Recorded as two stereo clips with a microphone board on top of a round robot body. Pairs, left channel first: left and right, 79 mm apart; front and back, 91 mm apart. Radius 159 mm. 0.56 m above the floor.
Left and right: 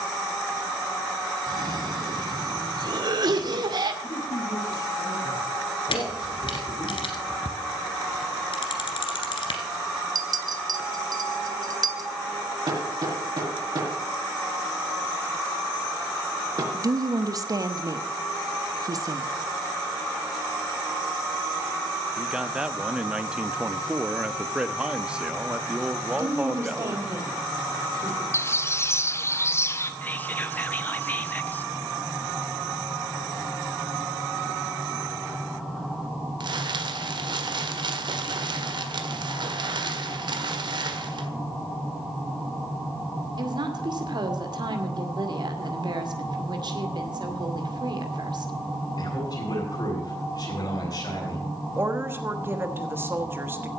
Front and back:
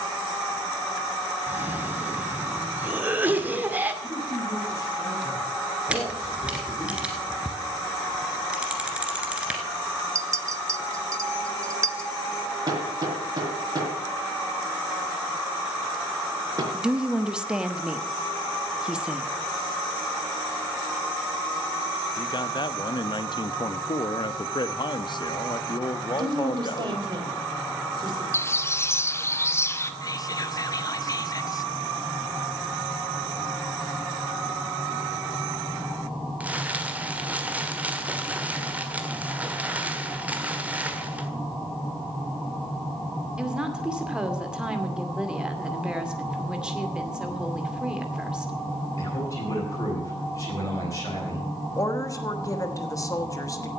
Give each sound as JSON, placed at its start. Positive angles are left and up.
{"t": 1.5, "sound": "a cough", "azimuth_deg": -110, "distance_m": 2.0}
{"t": 4.0, "sound": "a man speaking", "azimuth_deg": 55, "distance_m": 8.0}
{"t": 5.9, "sound": "a camera shutter", "azimuth_deg": 100, "distance_m": 1.6}
{"t": 10.2, "sound": "a clink", "azimuth_deg": -125, "distance_m": 1.1}
{"t": 12.7, "sound": "hammering", "azimuth_deg": -130, "distance_m": 4.5}
{"t": 16.7, "sound": "a woman speaking", "azimuth_deg": -100, "distance_m": 1.1}
{"t": 22.2, "sound": "a man speaking", "azimuth_deg": -15, "distance_m": 0.9}
{"t": 26.1, "sound": "a woman speaking", "azimuth_deg": -140, "distance_m": 3.5}
{"t": 28.3, "sound": "a bird", "azimuth_deg": 50, "distance_m": 1.1}
{"t": 30.0, "sound": "whispering", "azimuth_deg": 30, "distance_m": 1.1}
{"t": 36.4, "sound": "crumpling", "azimuth_deg": -105, "distance_m": 1.7}
{"t": 43.4, "sound": "a woman speaking", "azimuth_deg": -100, "distance_m": 2.5}
{"t": 49.0, "sound": "a man speaking", "azimuth_deg": 55, "distance_m": 8.5}
{"t": 51.8, "sound": "a woman speaking", "azimuth_deg": -40, "distance_m": 1.5}